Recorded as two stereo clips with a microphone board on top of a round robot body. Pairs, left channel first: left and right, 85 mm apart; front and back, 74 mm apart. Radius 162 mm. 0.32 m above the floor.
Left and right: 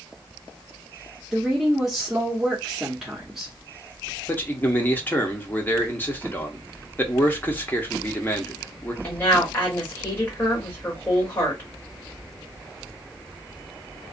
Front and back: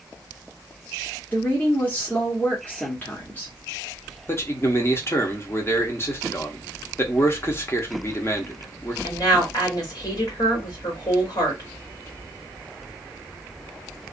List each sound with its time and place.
1.3 s a woman speaking: 10° right, 1.2 m
4.3 s a man speaking: 35° left, 1.1 m
9.0 s a woman speaking: 25° left, 2 m